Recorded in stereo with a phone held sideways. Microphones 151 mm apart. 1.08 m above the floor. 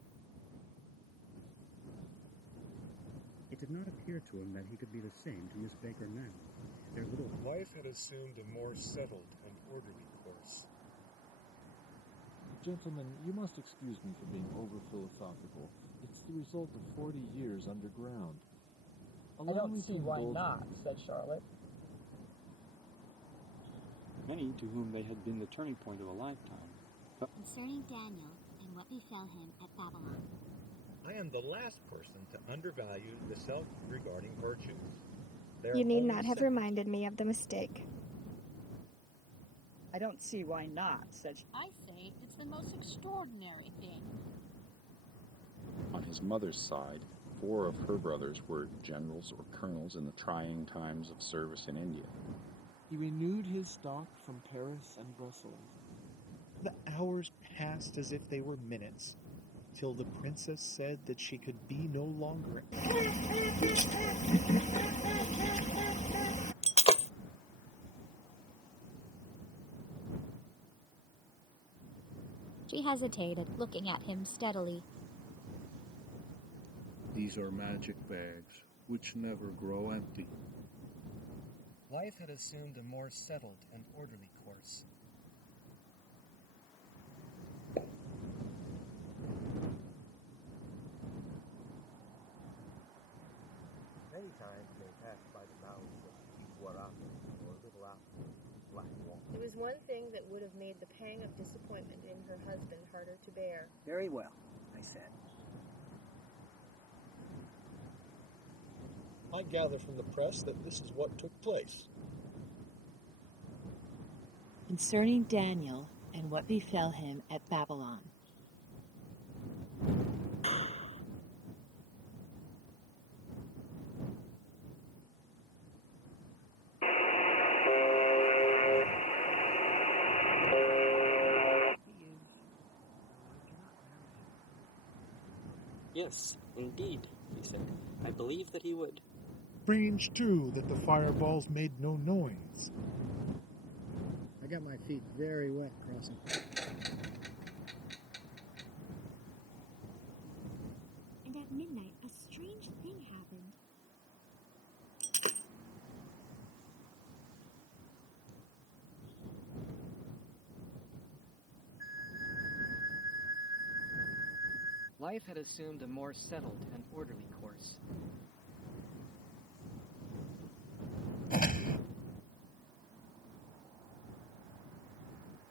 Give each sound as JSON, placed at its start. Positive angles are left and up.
{"t": 3.5, "sound": "a man speaking", "side_deg": 90}
{"t": 7.4, "sound": "a man speaking", "side_deg": 70}
{"t": 12.6, "sound": "a man speaking", "side_deg": 40}
{"t": 19.5, "sound": "a woman speaking", "side_deg": 35}
{"t": 24.3, "sound": "a man speaking", "side_deg": -45}
{"t": 27.4, "sound": "a woman speaking", "side_deg": 35}
{"t": 31.0, "sound": "a man speaking", "side_deg": -90}
{"t": 35.7, "sound": "a woman speaking", "side_deg": 50}
{"t": 39.9, "sound": "a woman speaking", "side_deg": -50}
{"t": 41.5, "sound": "a woman speaking", "side_deg": 35}
{"t": 45.9, "sound": "a man speaking", "side_deg": -35}
{"t": 52.9, "sound": "a man speaking", "side_deg": -40}
{"t": 56.6, "sound": "a man speaking", "side_deg": 55}
{"t": 62.7, "sound": "a bird", "side_deg": 55}
{"t": 66.6, "sound": "breaking glass", "side_deg": 45}
{"t": 72.7, "sound": "a woman speaking", "side_deg": 30}
{"t": 77.1, "sound": "a man speaking", "side_deg": -80}
{"t": 81.9, "sound": "a man speaking", "side_deg": 85}
{"t": 87.8, "sound": "a pop", "side_deg": 80}
{"t": 94.1, "sound": "a man speaking", "side_deg": 20}
{"t": 99.3, "sound": "a woman speaking", "side_deg": -70}
{"t": 103.9, "sound": "a man speaking", "side_deg": -15}
{"t": 109.3, "sound": "a man speaking", "side_deg": -55}
{"t": 114.7, "sound": "a woman speaking", "side_deg": -50}
{"t": 120.4, "sound": "a clap", "side_deg": 45}
{"t": 126.8, "sound": "a buzzer", "side_deg": 45}
{"t": 131.9, "sound": "a man speaking", "side_deg": -15}
{"t": 135.9, "sound": "a man speaking", "side_deg": 40}
{"t": 139.7, "sound": "a man speaking", "side_deg": 55}
{"t": 144.4, "sound": "a man speaking", "side_deg": -65}
{"t": 146.3, "sound": "a rattle", "side_deg": -5}
{"t": 151.2, "sound": "a woman speaking", "side_deg": -50}
{"t": 155.0, "sound": "breaking glass", "side_deg": -60}
{"t": 161.8, "sound": "a flute", "side_deg": 80}
{"t": 165.0, "sound": "a man speaking", "side_deg": 5}
{"t": 171.3, "sound": "a whoosh", "side_deg": 70}